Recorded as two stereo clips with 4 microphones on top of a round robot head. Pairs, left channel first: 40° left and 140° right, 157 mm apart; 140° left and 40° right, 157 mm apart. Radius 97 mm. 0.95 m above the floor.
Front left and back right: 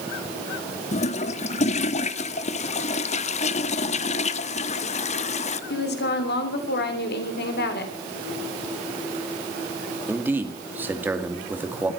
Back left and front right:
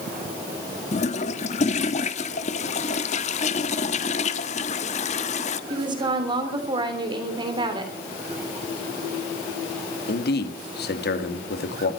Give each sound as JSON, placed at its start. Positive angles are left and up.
{"t": 0.9, "sound": "a toilet flushing", "azimuth_deg": 90, "distance_m": 0.8}
{"t": 5.7, "sound": "a woman speaking", "azimuth_deg": 25, "distance_m": 3.0}
{"t": 10.1, "sound": "a man speaking", "azimuth_deg": 145, "distance_m": 2.5}